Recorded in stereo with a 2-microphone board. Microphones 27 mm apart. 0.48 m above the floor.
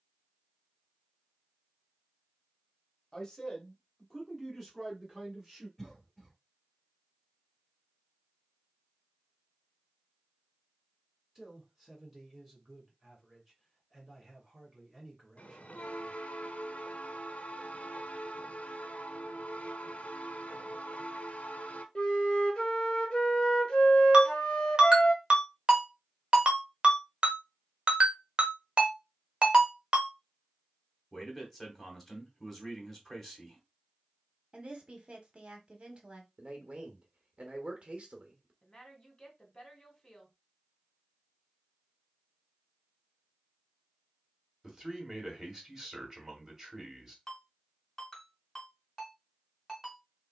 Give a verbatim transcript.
I said, couldn't you describe the kind of shoe? Still, seventy is a good average, and I have hardly any corrections. Wait a bit, said Coniston, who was reading his précis. And this befits the active intellect. The night waned, and I worked hastily. The madder you get, the better you'll feel. The three made a hasty search among the trees.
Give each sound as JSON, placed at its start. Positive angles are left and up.
{"t": 3.1, "sound": "a man speaking", "side_deg": 20, "distance_m": 1.3}
{"t": 5.8, "sound": "a cough", "side_deg": 10, "distance_m": 2.5}
{"t": 11.3, "sound": "a man speaking", "side_deg": -15, "distance_m": 2.0}
{"t": 15.4, "sound": "a bell", "side_deg": 65, "distance_m": 0.6}
{"t": 21.9, "sound": "a flute", "side_deg": 35, "distance_m": 1.2}
{"t": 24.1, "sound": "a ringtone", "side_deg": -35, "distance_m": 1.3}
{"t": 31.1, "sound": "a man speaking", "side_deg": 5, "distance_m": 2.5}
{"t": 34.5, "sound": "a woman speaking", "side_deg": -45, "distance_m": 1.3}
{"t": 36.4, "sound": "a man speaking", "side_deg": -40, "distance_m": 1.1}
{"t": 38.6, "sound": "a woman speaking", "side_deg": 25, "distance_m": 2.0}
{"t": 44.6, "sound": "a man speaking", "side_deg": -20, "distance_m": 2.0}
{"t": 47.3, "sound": "a ringtone", "side_deg": 10, "distance_m": 2.5}